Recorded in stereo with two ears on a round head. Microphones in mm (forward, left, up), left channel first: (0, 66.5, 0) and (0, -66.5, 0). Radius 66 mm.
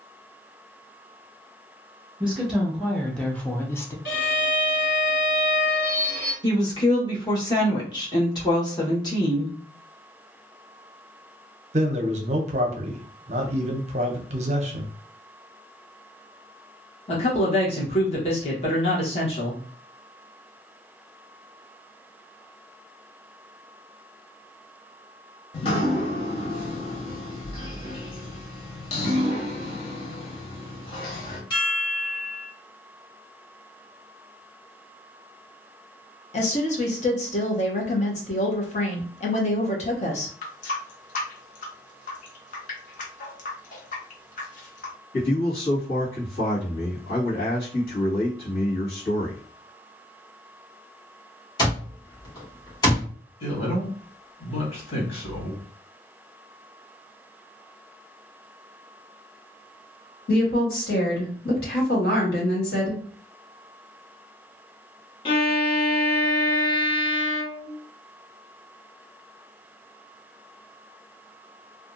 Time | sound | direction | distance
2.2 | a woman speaking | 5° right (ahead or behind) | 0.8 m
4.0 | a violin | 65° left (ahead or behind) | 1.7 m
6.4 | a woman speaking | 30° left (ahead or behind) | 1.1 m
11.7 | a man speaking | 45° right (ahead or behind) | 0.7 m
17.1 | a man speaking | 40° left (ahead or behind) | 1.2 m
25.5 | dripping | 40° left (ahead or behind) | 1.0 m
31.5 | a chime | 35° left (ahead or behind) | 1.5 m
36.3 | a woman speaking | 50° left (ahead or behind) | 0.8 m
40.4 | a running tap | 60° left (ahead or behind) | 0.9 m
45.1 | a man speaking | 70° left (ahead or behind) | 1.8 m
51.6 | an alarm clock | 30° left (ahead or behind) | 1.4 m
53.4 | a man speaking | 40° left (ahead or behind) | 1.8 m
60.3 | a woman speaking | 80° left | 1.5 m
65.2 | a violin | 35° left (ahead or behind) | 0.6 m